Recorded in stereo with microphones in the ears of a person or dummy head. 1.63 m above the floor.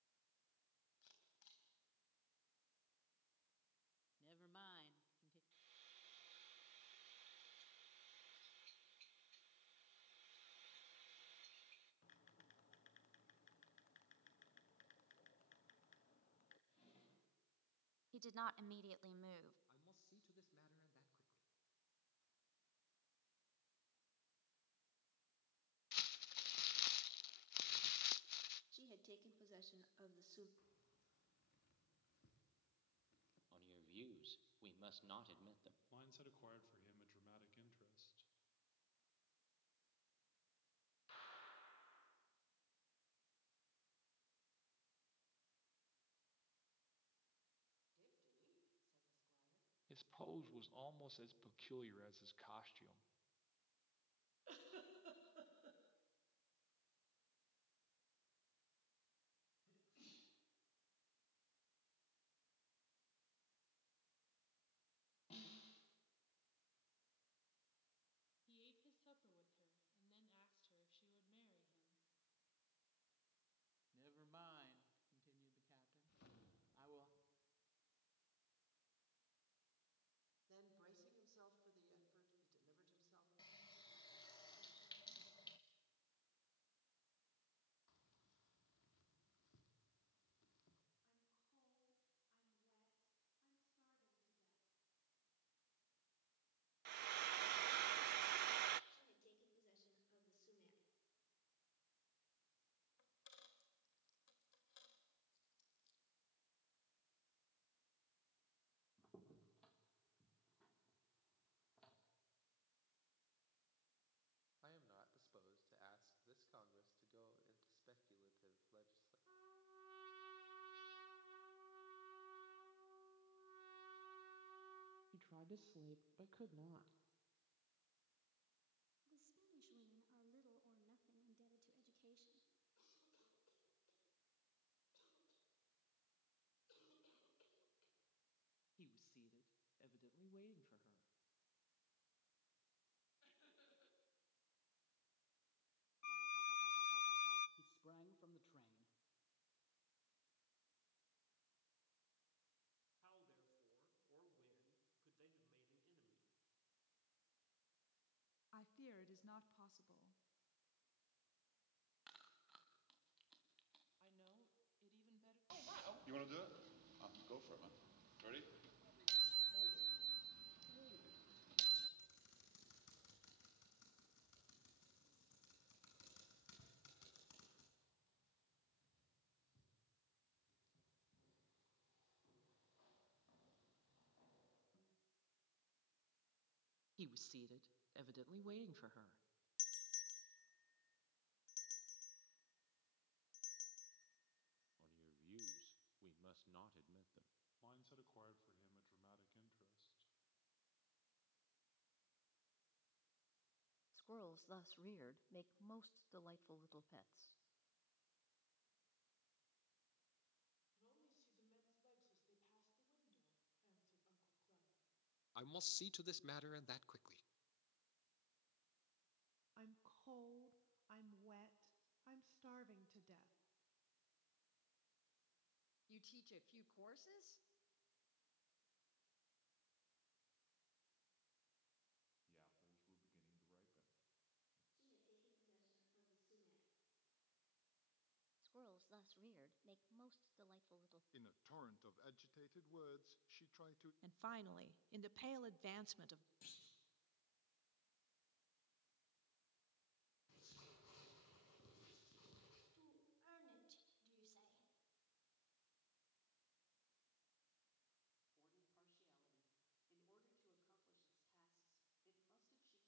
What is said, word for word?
Never mind. He did not immediately move. I must see to this matter, and that quickly. She had taken possession of the sultan. On your views, we must not admit them. Mines had acquired for him a dramatic interest. His pose was almost as peculiar as his costume. He ate his supper with her, and then asked her if she would marry him. Never mind, continued the captain. I will... Then, bracing himself for the effort, he delivered himself. I'm cold, I'm wet, I'm starving to death. She had taken possession of the sumac. I am not disposed to ask this Congress to go into speculative legislation. He tried to sleep, but could not. The Spanish women are little or nothing indebted to education. He was seated, evidently waiting for her. He sprang from the train. How, therefore, or when, could they have made an enemy? I fear it is not possible. I know it even better. Oh, wow! You want to do it? Um, go for it, man. Ready? Hold it. Hold it. He was seated, evidently waiting for her. On your views, we must not admit them. Mines had acquired for him a dramatic interest. Squirrels thus reared make most delightful little pets. You can only see the men's legs as they pass the window, answered Uncle Clem. I must see to this matter, and that quickly. I'm cold, I'm wet, I'm starving to death. You teach a few courses? The apples were beginning to ripen. She had taken possession of the sumac. Squirrels thus reared make most delightful little... In a torrent of agitated words, she tried to... And finally, in the pale advancement of... To earn it, do you say? Ordined partiality. In order to accomplish its tasks, it must achieve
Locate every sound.
1.0 s a camera shutter: 65° left (ahead or behind), 3.5 m
4.2 s a woman speaking: 10° left (ahead or behind), 1.3 m
5.5 s frying: 40° right (ahead or behind), 2.0 m
12.0 s typing on a keyboard: 40° left (ahead or behind), 1.1 m
16.7 s a drawer: 35° left (ahead or behind), 7 m
18.1 s a woman speaking: 70° right (ahead or behind), 0.8 m
19.7 s a man speaking: 60° left (ahead or behind), 1.6 m
25.9 s crumpling: 55° left (ahead or behind), 0.6 m
28.7 s a woman speaking: 20° right (ahead or behind), 3 m
30.6 s keys jangling: 50° left (ahead or behind), 2.5 m
33.5 s a man speaking: 30° right (ahead or behind), 2 m
35.9 s a man speaking: 50° left (ahead or behind), 2.5 m
41.1 s a gunshot: 30° left (ahead or behind), 8.5 m
48.0 s a woman speaking: 70° right (ahead or behind), 6.5 m
49.9 s a man speaking: centre (ahead or behind), 1.5 m
54.5 s a giggle: 40° right (ahead or behind), 4.5 m
59.7 s a sneeze: 60° left (ahead or behind), 9 m
65.3 s a snare drum: 35° left (ahead or behind), 8.5 m
68.5 s a woman speaking: 30° left (ahead or behind), 3.5 m
73.9 s a woman speaking: 15° right (ahead or behind), 2.5 m
76.1 s a whoosh: 50° left (ahead or behind), 2.5 m
80.5 s a woman speaking: 90° right, 6.5 m
83.4 s a running tap: 20° left (ahead or behind), 1.0 m
87.9 s keys jangling: 75° left (ahead or behind), 2.5 m
91.0 s a woman speaking: 50° left (ahead or behind), 5.5 m
96.8 s frying: 50° right (ahead or behind), 0.6 m
98.9 s a woman speaking: 45° left (ahead or behind), 7.5 m
103.0 s a dropped coin: 50° left (ahead or behind), 1.4 m
109.0 s a crack: 5° left (ahead or behind), 3 m
114.6 s a man speaking: 20° right (ahead or behind), 2 m
119.3 s a trumpet: 25° right (ahead or behind), 5 m
125.1 s a woman speaking: 25° right (ahead or behind), 1.1 m
129.1 s a woman speaking: 50° right (ahead or behind), 3 m
132.8 s a cough: 80° left, 7.5 m
138.8 s a woman speaking: 40° left (ahead or behind), 1.2 m
143.2 s laughter: 75° left (ahead or behind), 10 m
146.0 s a violin: 45° left (ahead or behind), 0.6 m
147.6 s a man speaking: 30° left (ahead or behind), 1.2 m
153.0 s a man speaking: 85° right, 5.5 m
158.5 s a woman speaking: 55° left (ahead or behind), 1.0 m
162.1 s chewing: 5° right (ahead or behind), 2 m
164.0 s a woman speaking: 40° right (ahead or behind), 2.5 m
165.5 s a bicycle bell: 50° right (ahead or behind), 2.5 m
172.0 s typing on a keyboard: 65° left (ahead or behind), 5.5 m
177.8 s keys jangling: 75° left (ahead or behind), 8 m
184.7 s a guitar: 70° left (ahead or behind), 8 m
187.0 s a woman speaking: 65° right (ahead or behind), 1.0 m
189.6 s a doorbell: 70° left (ahead or behind), 2 m
194.8 s a man speaking: 70° right (ahead or behind), 0.6 m
197.6 s a man speaking: 25° left (ahead or behind), 1.7 m
203.9 s a woman speaking: 15° left (ahead or behind), 0.6 m
210.8 s a woman speaking: 40° left (ahead or behind), 7 m
215.3 s a man speaking: 60° left (ahead or behind), 0.6 m
219.6 s a woman speaking: 35° right (ahead or behind), 1.0 m
225.9 s a woman speaking: 60° left (ahead or behind), 1.0 m
232.3 s a man speaking: 5° left (ahead or behind), 2.5 m
234.7 s a woman speaking: 50° left (ahead or behind), 7 m
238.4 s a woman speaking: 5° right (ahead or behind), 0.7 m
241.1 s a man speaking: 65° left (ahead or behind), 0.5 m
244.0 s a woman speaking: 70° right (ahead or behind), 0.8 m
246.4 s a clunk: 45° left (ahead or behind), 2 m
250.3 s writing: 80° left, 9 m
252.7 s a woman speaking: 80° right, 6.5 m
258.4 s a man speaking: 15° left (ahead or behind), 5.5 m